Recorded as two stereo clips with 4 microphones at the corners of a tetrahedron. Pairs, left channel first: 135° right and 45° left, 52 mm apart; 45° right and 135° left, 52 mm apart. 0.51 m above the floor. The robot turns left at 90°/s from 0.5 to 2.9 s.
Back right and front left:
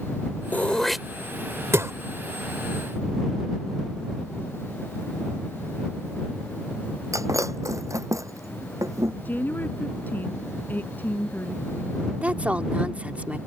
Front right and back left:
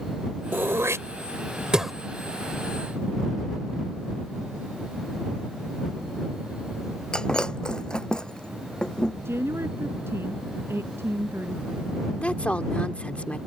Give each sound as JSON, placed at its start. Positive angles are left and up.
{"t": 0.5, "sound": "throat clearing", "azimuth_deg": 170}
{"t": 7.1, "sound": "breaking glass", "azimuth_deg": 30}
{"t": 9.2, "sound": "a woman speaking", "azimuth_deg": 170}
{"t": 12.2, "sound": "a woman speaking", "azimuth_deg": 0}